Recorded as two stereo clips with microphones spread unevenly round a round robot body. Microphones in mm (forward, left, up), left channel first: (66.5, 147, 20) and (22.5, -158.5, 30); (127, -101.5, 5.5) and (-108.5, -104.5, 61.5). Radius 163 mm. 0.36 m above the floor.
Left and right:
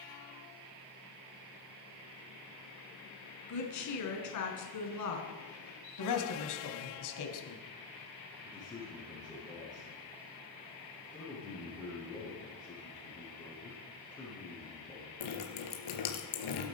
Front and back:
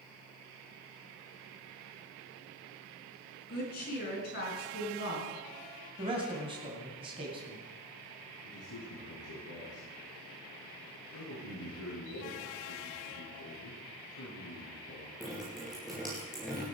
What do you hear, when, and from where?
3.5 s a woman speaking: 55° left, 4.5 m
6.0 s a man speaking: 105° left, 3 m
8.4 s a man speaking: straight ahead, 7 m
15.2 s dripping: 90° left, 2.5 m